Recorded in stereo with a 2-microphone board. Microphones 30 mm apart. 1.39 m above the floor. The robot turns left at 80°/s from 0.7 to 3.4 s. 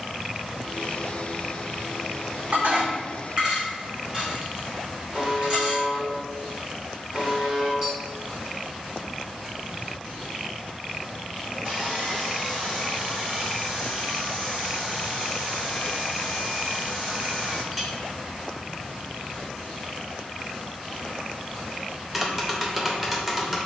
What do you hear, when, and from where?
2.5 s dishes clattering: 65° right (ahead or behind), 1.0 m; by 5.8 s 30° right (ahead or behind), 1.0 m
5.1 s a buzzer: 40° right (ahead or behind), 1.4 m
7.8 s tapping: 25° right (ahead or behind), 1.7 m
11.7 s sawing: 30° right (ahead or behind), 1.7 m
17.7 s a clink: 5° right (ahead or behind), 0.7 m
22.1 s tapping: 5° right (ahead or behind), 0.6 m